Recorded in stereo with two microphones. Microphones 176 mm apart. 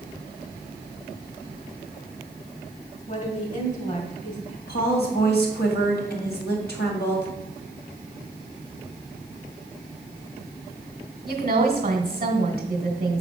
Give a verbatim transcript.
Whether the intellect is... Paul's voice quivered and his lip trembled. You can always find someone to give the things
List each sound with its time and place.
3.1 s a woman speaking: 45° left (ahead or behind), 2 m
4.7 s a woman speaking: 65° left (ahead or behind), 2.0 m
11.2 s a woman speaking: 40° right (ahead or behind), 1.3 m